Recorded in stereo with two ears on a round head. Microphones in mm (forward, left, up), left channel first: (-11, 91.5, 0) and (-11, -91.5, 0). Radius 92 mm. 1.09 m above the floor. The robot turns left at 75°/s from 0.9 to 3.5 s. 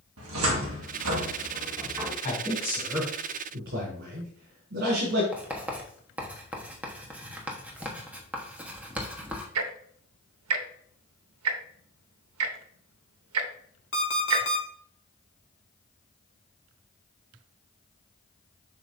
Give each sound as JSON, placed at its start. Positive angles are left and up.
{"t": 0.2, "sound": "a cupboard door", "side_deg": -75, "distance_m": 1.6}
{"t": 2.2, "sound": "a man speaking", "side_deg": 40, "distance_m": 3.0}
{"t": 5.3, "sound": "writing", "side_deg": -5, "distance_m": 1.2}
{"t": 9.6, "sound": "ticking", "side_deg": -85, "distance_m": 1.0}
{"t": 13.9, "sound": "an alarm clock", "side_deg": 65, "distance_m": 1.7}